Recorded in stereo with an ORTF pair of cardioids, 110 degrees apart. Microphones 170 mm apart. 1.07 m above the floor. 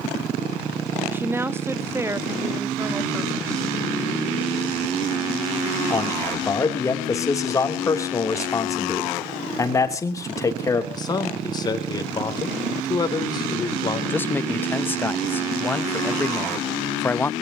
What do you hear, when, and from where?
1.1 s a woman speaking: 10° right, 1.2 m; by 3.8 s 20° right, 2.5 m
5.9 s a man speaking: 20° left, 3.5 m
10.9 s a man speaking: 25° left, 3 m
14.1 s a man speaking: 15° left, 0.9 m